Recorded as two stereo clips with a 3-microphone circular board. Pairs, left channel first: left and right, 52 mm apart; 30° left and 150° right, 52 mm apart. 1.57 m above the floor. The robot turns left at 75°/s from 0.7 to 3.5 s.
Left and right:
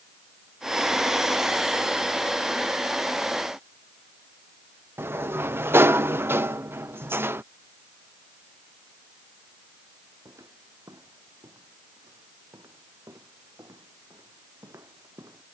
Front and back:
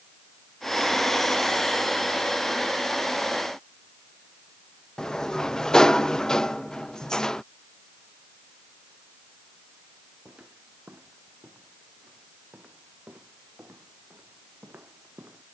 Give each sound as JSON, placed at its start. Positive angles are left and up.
{"t": 5.0, "sound": "a sliding door", "azimuth_deg": -50}
{"t": 10.2, "sound": "footsteps", "azimuth_deg": -80}